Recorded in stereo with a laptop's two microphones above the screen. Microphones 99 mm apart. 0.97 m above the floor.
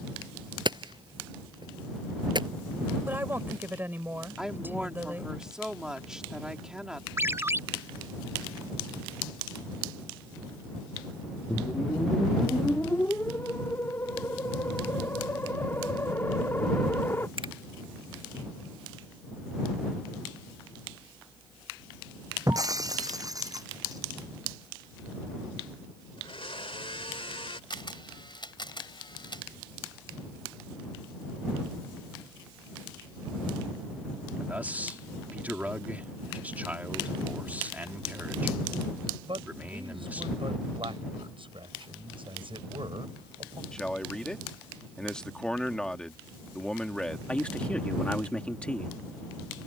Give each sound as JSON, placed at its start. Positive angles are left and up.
{"t": 0.7, "sound": "hammering", "side_deg": -50}
{"t": 3.1, "sound": "a woman speaking", "side_deg": -20}
{"t": 4.4, "sound": "a woman speaking", "side_deg": -5}
{"t": 7.2, "sound": "a ringtone", "side_deg": -30}
{"t": 11.5, "sound": "a whoosh", "side_deg": 25}
{"t": 17.4, "sound": "a finger snap", "side_deg": -65}
{"t": 22.5, "sound": "breaking glass", "side_deg": -40}
{"t": 26.2, "sound": "a blender", "side_deg": 70}
{"t": 27.7, "sound": "a camera shutter", "side_deg": 55}
{"t": 34.4, "sound": "a man speaking", "side_deg": -15}
{"t": 39.2, "sound": "a man speaking", "side_deg": -65}
{"t": 43.7, "sound": "a man speaking", "side_deg": 10}
{"t": 47.3, "sound": "a man speaking", "side_deg": 10}